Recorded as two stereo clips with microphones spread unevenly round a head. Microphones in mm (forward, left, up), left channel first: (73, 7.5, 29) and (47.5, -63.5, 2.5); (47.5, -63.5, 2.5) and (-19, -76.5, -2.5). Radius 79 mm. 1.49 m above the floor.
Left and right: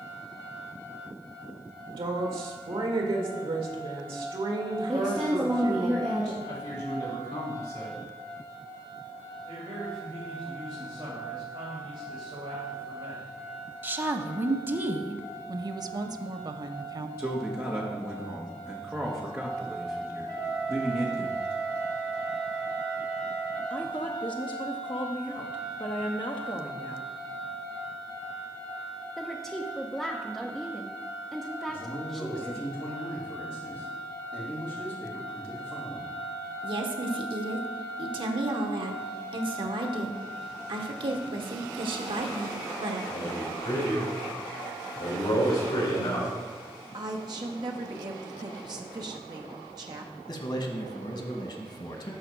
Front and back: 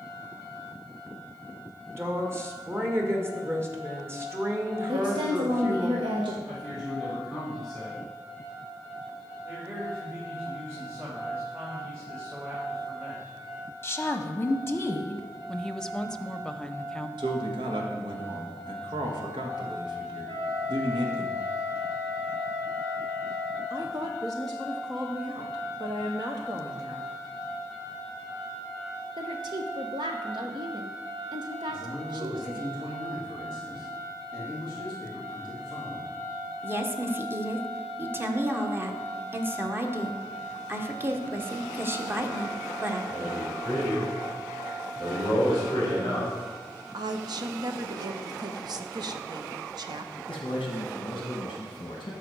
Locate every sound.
1.9 s a woman speaking: 115° right, 2.0 m
4.9 s a woman speaking: straight behind, 1.0 m
6.4 s a man speaking: 100° left, 3 m
9.4 s a man speaking: 115° right, 2.5 m
13.8 s a woman speaking: 55° right, 0.7 m
15.5 s a woman speaking: 70° right, 0.8 m
17.2 s a man speaking: 165° left, 1.3 m
20.3 s a flute: 155° left, 1.3 m
23.7 s a woman speaking: 130° left, 0.9 m
29.2 s a woman speaking: 150° left, 0.8 m
31.7 s a man speaking: 140° left, 3 m
36.6 s a woman speaking: 110° right, 1.2 m
43.1 s a man speaking: 85° left, 5 m
46.9 s a woman speaking: 150° right, 0.7 m
50.3 s a man speaking: 55° left, 1.4 m